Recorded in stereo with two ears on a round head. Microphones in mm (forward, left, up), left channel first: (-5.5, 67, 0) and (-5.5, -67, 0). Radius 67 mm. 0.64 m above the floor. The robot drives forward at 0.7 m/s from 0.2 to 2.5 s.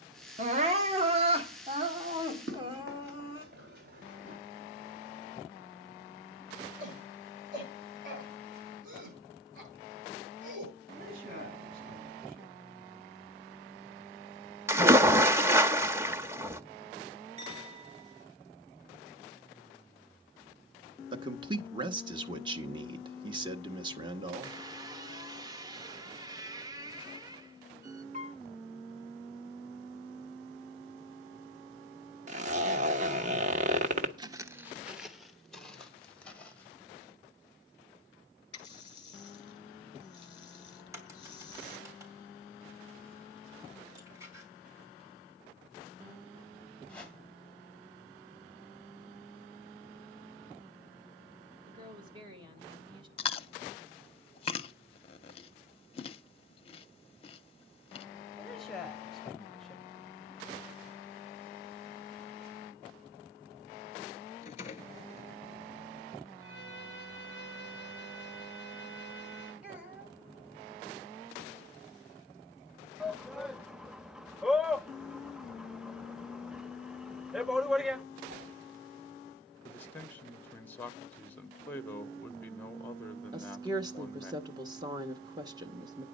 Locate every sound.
0.4 s crying: 45° right (ahead or behind), 1.6 m; by 3.4 s 30° right (ahead or behind), 2.5 m
2.5 s running footsteps: 70° right (ahead or behind), 4 m; by 4.4 s 50° right (ahead or behind), 3 m
6.8 s a shout: 55° right (ahead or behind), 9 m
10.9 s a man speaking: 65° right (ahead or behind), 6 m
14.7 s a splash: 15° right (ahead or behind), 0.5 m
17.4 s a clink: 40° right (ahead or behind), 9.5 m
21.1 s a man speaking: 30° right (ahead or behind), 0.8 m
24.4 s a squeak: 25° right (ahead or behind), 0.5 m
28.1 s a piano: 50° right (ahead or behind), 1.3 m
32.3 s a zipper: 45° right (ahead or behind), 1.1 m
34.2 s footsteps: 25° right (ahead or behind), 0.6 m; by 36.8 s 10° left (ahead or behind), 2 m
38.5 s a running tap: 30° left (ahead or behind), 2.5 m
40.8 s a crack: 20° right (ahead or behind), 3.5 m
46.9 s a whoosh: 10° left (ahead or behind), 2.5 m
51.7 s a woman speaking: 30° right (ahead or behind), 2.5 m
53.2 s chewing: 35° left (ahead or behind), 0.7 m
58.4 s a man speaking: 5° left (ahead or behind), 2.5 m
64.4 s a rattle: 45° left (ahead or behind), 1.3 m
66.4 s a violin: 65° right (ahead or behind), 7.5 m
69.6 s a child speaking: 10° right (ahead or behind), 4.5 m
73.0 s a shout: 5° right (ahead or behind), 0.6 m
78.3 s a whoosh: 50° right (ahead or behind), 5.5 m
79.6 s a man speaking: 10° left (ahead or behind), 0.8 m
83.3 s a woman speaking: 25° right (ahead or behind), 0.6 m